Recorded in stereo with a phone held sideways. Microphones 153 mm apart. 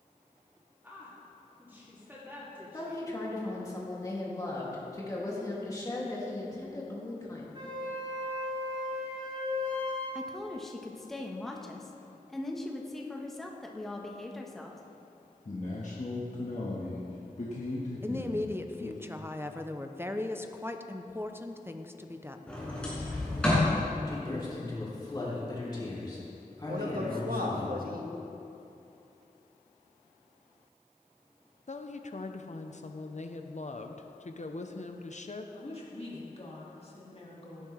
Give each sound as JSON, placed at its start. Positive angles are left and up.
{"t": 0.8, "sound": "a woman speaking", "side_deg": -15, "distance_m": 2.5}
{"t": 2.7, "sound": "a woman speaking", "side_deg": 20, "distance_m": 2.5}
{"t": 7.5, "sound": "a flute", "side_deg": -35, "distance_m": 3.5}
{"t": 10.2, "sound": "a woman speaking", "side_deg": 0, "distance_m": 1.2}
{"t": 15.4, "sound": "a man speaking", "side_deg": 55, "distance_m": 1.4}
{"t": 18.0, "sound": "a woman speaking", "side_deg": -15, "distance_m": 0.6}
{"t": 22.5, "sound": "a sliding door", "side_deg": 5, "distance_m": 4.0}
{"t": 24.1, "sound": "a man speaking", "side_deg": 30, "distance_m": 3.5}
{"t": 26.7, "sound": "a man speaking", "side_deg": -75, "distance_m": 1.6}
{"t": 31.7, "sound": "a woman speaking", "side_deg": 50, "distance_m": 0.7}
{"t": 35.5, "sound": "a woman speaking", "side_deg": 40, "distance_m": 2.5}